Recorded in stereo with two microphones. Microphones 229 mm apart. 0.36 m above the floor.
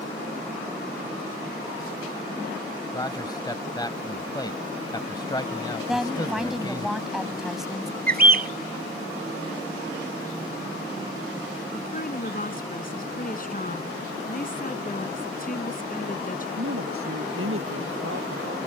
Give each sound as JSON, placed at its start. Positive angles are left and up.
{"t": 2.9, "sound": "a man speaking", "side_deg": 20}
{"t": 5.9, "sound": "a woman speaking", "side_deg": 0}
{"t": 8.1, "sound": "a bird", "side_deg": -40}
{"t": 11.7, "sound": "a woman speaking", "side_deg": 40}
{"t": 16.6, "sound": "a woman speaking", "side_deg": -70}